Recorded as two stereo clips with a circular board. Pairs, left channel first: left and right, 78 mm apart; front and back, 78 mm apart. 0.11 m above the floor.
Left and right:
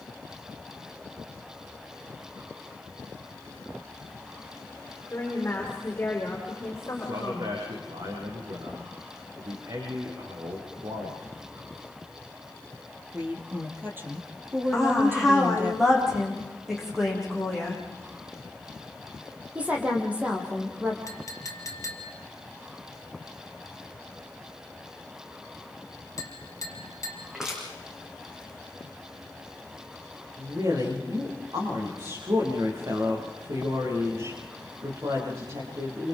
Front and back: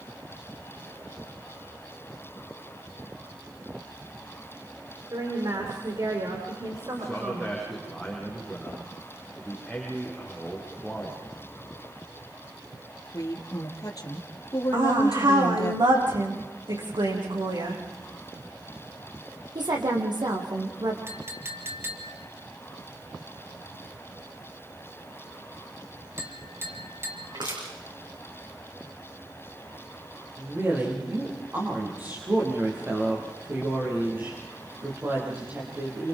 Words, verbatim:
During the Mass, Nagaryov became somewhat angry. To be angry about why. We McCutcheon, who was oh, how I loved him, exclaimed Kolya. He sat down himself and rubbed. Really, you are an extraordinary fellow, Grigorovich, replied the detective.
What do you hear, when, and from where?
5.1 s a woman speaking: 150° left, 6.5 m; by 7.5 s 140° left, 5.5 m
6.9 s a man speaking: 85° right, 6.5 m
13.1 s a woman speaking: 30° right, 3 m
14.7 s a woman speaking: 175° right, 8.5 m
19.6 s a woman speaking: 160° right, 5 m
21.1 s a clink: 125° left, 2 m
27.3 s crushing: 175° right, 8 m
30.4 s a woman speaking: 120° right, 7 m